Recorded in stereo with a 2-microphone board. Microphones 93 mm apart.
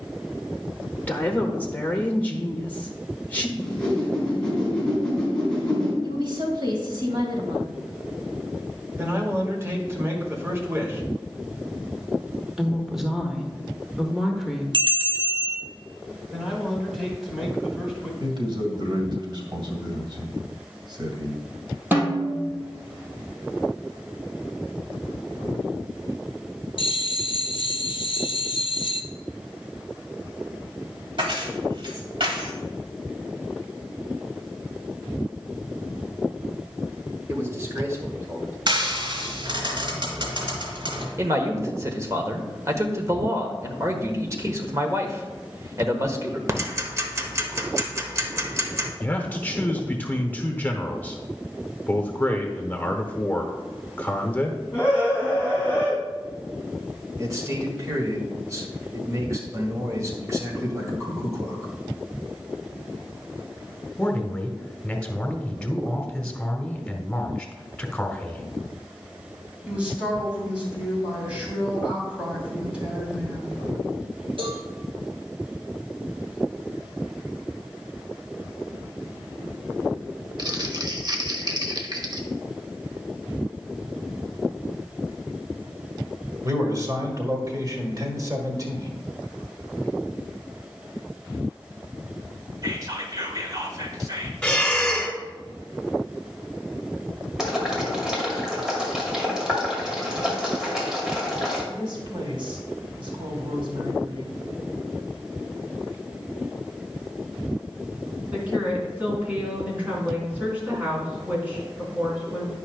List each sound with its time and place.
1.1 s a woman speaking: 20° left (ahead or behind), 1.0 m
3.6 s a whoosh: 10° left (ahead or behind), 3 m
6.0 s a woman speaking: 55° right (ahead or behind), 2 m
9.0 s a man speaking: 25° right (ahead or behind), 1.8 m
12.6 s a woman speaking: 5° right (ahead or behind), 1.1 m
14.7 s a bell: 55° right (ahead or behind), 0.6 m
16.3 s a man speaking: centre (ahead or behind), 1.6 m
18.2 s a man speaking: 55° right (ahead or behind), 1.9 m
21.9 s a snare drum: 20° right (ahead or behind), 2.5 m
26.8 s a bell: 60° left (ahead or behind), 0.5 m
31.2 s keys jangling: 65° right (ahead or behind), 1.6 m
37.3 s a man speaking: 30° right (ahead or behind), 1.8 m
38.7 s frying: 60° right (ahead or behind), 3 m
41.2 s a man speaking: 30° right (ahead or behind), 1.1 m
46.5 s ticking: 30° right (ahead or behind), 0.9 m
49.0 s a man speaking: 20° left (ahead or behind), 1.0 m
54.7 s a scream: 25° left (ahead or behind), 3 m
57.2 s a man speaking: 35° right (ahead or behind), 2 m
64.0 s a man speaking: 10° left (ahead or behind), 1.4 m
69.7 s a man speaking: 15° right (ahead or behind), 3 m
74.4 s a cowbell: 70° right (ahead or behind), 3.5 m
80.4 s crumpling: 50° right (ahead or behind), 1.0 m
86.4 s a man speaking: 40° right (ahead or behind), 1.6 m
92.6 s whispering: 40° right (ahead or behind), 1.3 m
94.4 s breathing: 10° left (ahead or behind), 1.6 m
97.4 s boiling: 5° right (ahead or behind), 2 m
101.7 s a woman speaking: 60° right (ahead or behind), 2.5 m
108.3 s a woman speaking: 15° right (ahead or behind), 3.5 m